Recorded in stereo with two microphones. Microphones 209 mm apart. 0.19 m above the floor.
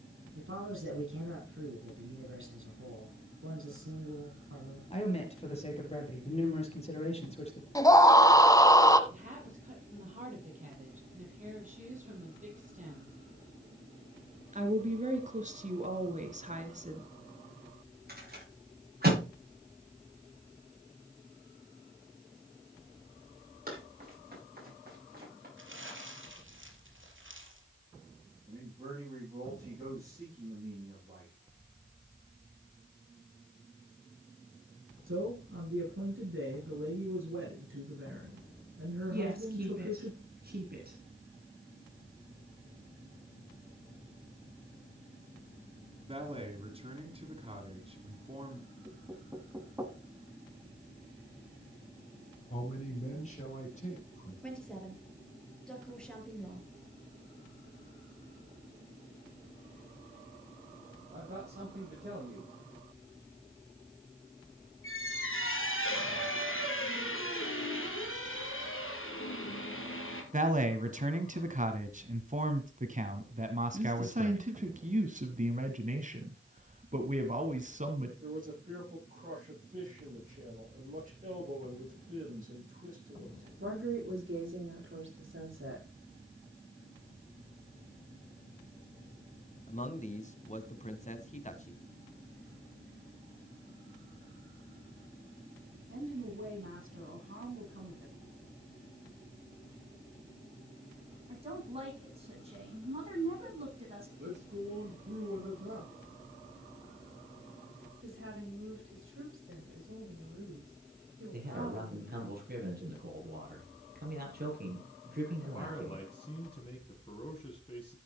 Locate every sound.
0.3 s a man speaking: 75° right (ahead or behind), 7 m
4.9 s a man speaking: 30° left (ahead or behind), 4.5 m
7.8 s a scream: 15° left (ahead or behind), 1.1 m
9.1 s a woman speaking: 35° right (ahead or behind), 7 m
14.5 s a woman speaking: 35° right (ahead or behind), 2.5 m
18.1 s a rattle: 45° right (ahead or behind), 9 m
23.7 s running footsteps: 45° right (ahead or behind), 10 m
25.6 s crumpling: 65° right (ahead or behind), 4.5 m
28.5 s a man speaking: 25° right (ahead or behind), 8 m
35.0 s a man speaking: 75° right (ahead or behind), 8 m
39.1 s a woman speaking: 45° right (ahead or behind), 2 m
46.1 s a man speaking: 25° right (ahead or behind), 2 m
48.9 s knocking: 15° right (ahead or behind), 1.5 m
52.5 s a man speaking: 35° left (ahead or behind), 4 m
54.4 s a woman speaking: 5° left (ahead or behind), 4.5 m
61.1 s a man speaking: 40° right (ahead or behind), 7.5 m
64.8 s a squeak: 75° left (ahead or behind), 1.9 m
70.3 s a man speaking: 35° right (ahead or behind), 1.2 m
73.7 s a man speaking: 35° right (ahead or behind), 1.2 m
78.2 s a man speaking: 40° right (ahead or behind), 10 m
83.6 s a woman speaking: 65° right (ahead or behind), 7 m
89.7 s a man speaking: 35° left (ahead or behind), 1.3 m
95.9 s a woman speaking: 75° right (ahead or behind), 7 m
101.3 s a woman speaking: 30° right (ahead or behind), 10 m
104.2 s a man speaking: 55° right (ahead or behind), 8.5 m
108.0 s a woman speaking: 75° right (ahead or behind), 5.5 m
111.3 s a man speaking: 45° right (ahead or behind), 6 m
115.5 s a man speaking: 25° left (ahead or behind), 2.0 m